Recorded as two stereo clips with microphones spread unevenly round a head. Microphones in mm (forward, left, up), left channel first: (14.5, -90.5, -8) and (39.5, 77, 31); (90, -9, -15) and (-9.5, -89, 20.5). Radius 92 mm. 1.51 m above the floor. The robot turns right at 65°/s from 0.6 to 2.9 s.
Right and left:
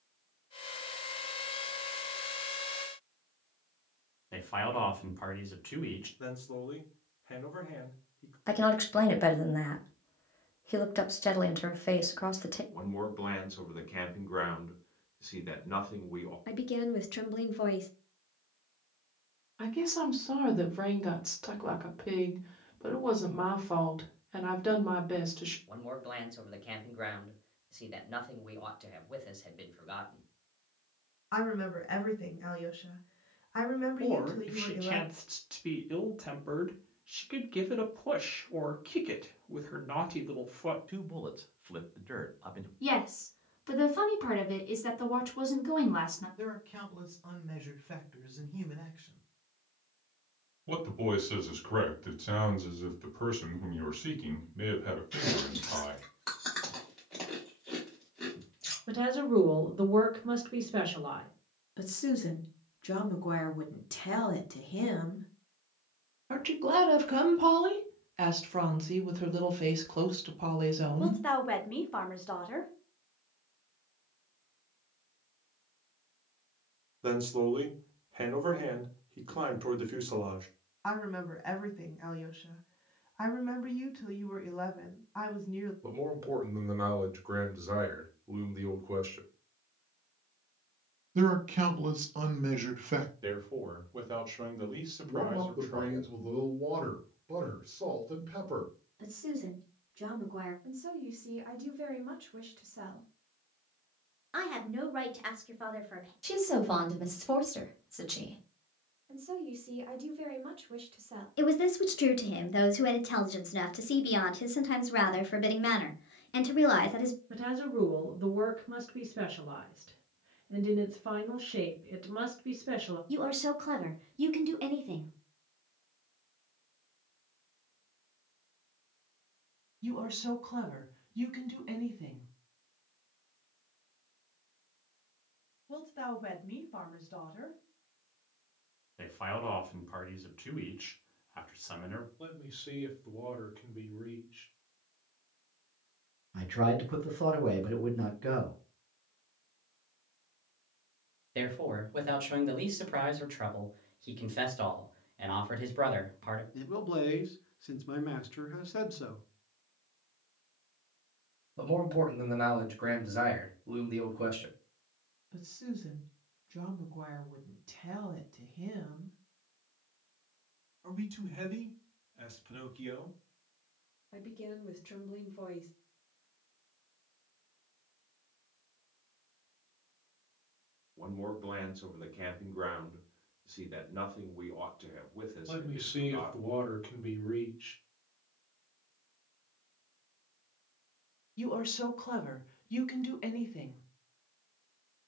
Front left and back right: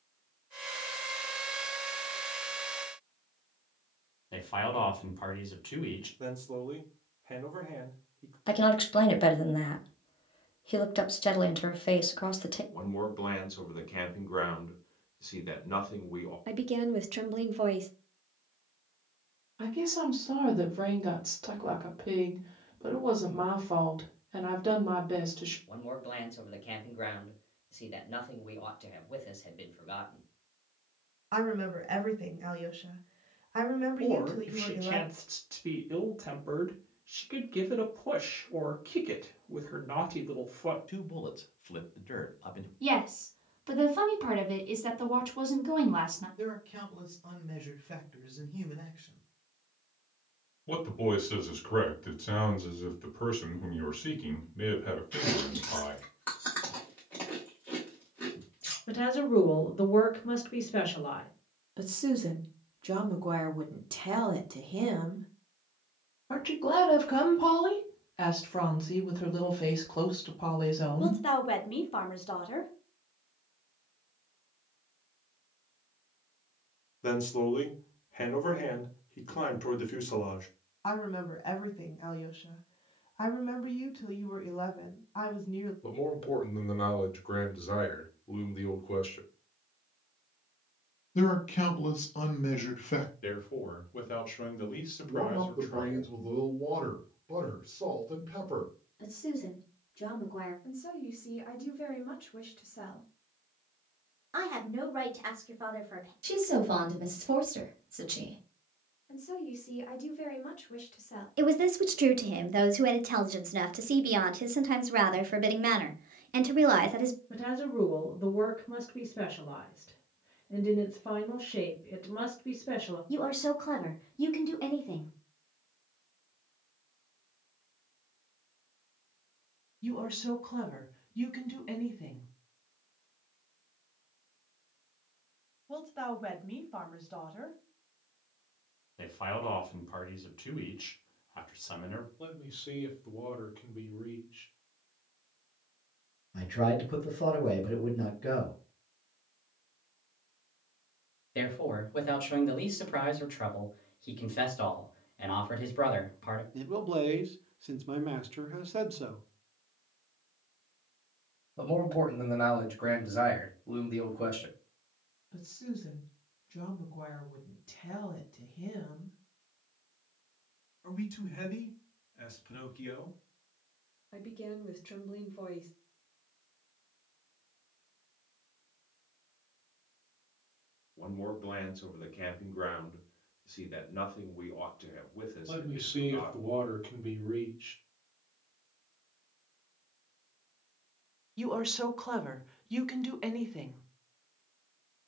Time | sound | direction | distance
4.3 | a man speaking | 20° right | 1.1 m
6.2 | a man speaking | 100° right | 0.7 m
8.5 | a woman speaking | 15° right | 0.6 m
12.7 | a man speaking | 20° right | 1.1 m
16.5 | a woman speaking | 100° right | 0.5 m
19.6 | a woman speaking | 165° left | 0.7 m
25.7 | a man speaking | 5° right | 1.1 m
31.3 | a woman speaking | 115° right | 1.0 m
34.0 | a woman speaking | 160° left | 0.5 m
40.9 | a man speaking | 10° left | 0.5 m
42.8 | a woman speaking | 100° right | 0.9 m
46.4 | a man speaking | 165° left | 1.0 m
50.7 | a man speaking | 55° left | 1.2 m
55.1 | chewing | 140° left | 1.0 m
58.9 | a woman speaking | 15° left | 0.8 m
61.8 | a woman speaking | 125° right | 0.5 m
66.3 | a woman speaking | 110° left | 0.6 m
71.0 | a woman speaking | 10° right | 0.8 m
77.0 | a man speaking | 20° left | 0.8 m
80.8 | a woman speaking | 10° right | 1.2 m
85.8 | a man speaking | 5° left | 0.9 m
91.2 | a man speaking | 30° left | 0.5 m
93.2 | a man speaking | 25° left | 0.9 m
95.1 | a man speaking | 150° left | 0.8 m
99.0 | a woman speaking | 50° left | 1.2 m
100.6 | a woman speaking | 90° left | 0.6 m
104.3 | a woman speaking | 160° left | 0.7 m
106.2 | a woman speaking | 170° left | 0.8 m
109.1 | a woman speaking | 20° left | 0.8 m
111.4 | a woman speaking | 130° right | 0.5 m
117.3 | a woman speaking | 105° left | 0.5 m
123.1 | a woman speaking | 120° left | 0.5 m
129.8 | a woman speaking | 60° left | 1.3 m
135.7 | a woman speaking | 50° right | 0.8 m
139.0 | a man speaking | 15° right | 1.1 m
142.2 | a man speaking | 15° right | 0.8 m
146.3 | a man speaking | 60° left | 1.3 m
151.3 | a man speaking | 40° left | 1.0 m
156.5 | a man speaking | 100° right | 0.5 m
161.6 | a man speaking | 125° left | 0.8 m
165.3 | a woman speaking | 65° left | 1.3 m
170.8 | a man speaking | 30° left | 1.0 m
174.1 | a woman speaking | 25° right | 0.9 m
181.0 | a man speaking | 20° left | 0.7 m
185.5 | a man speaking | 170° left | 0.9 m
191.4 | a woman speaking | 55° right | 0.6 m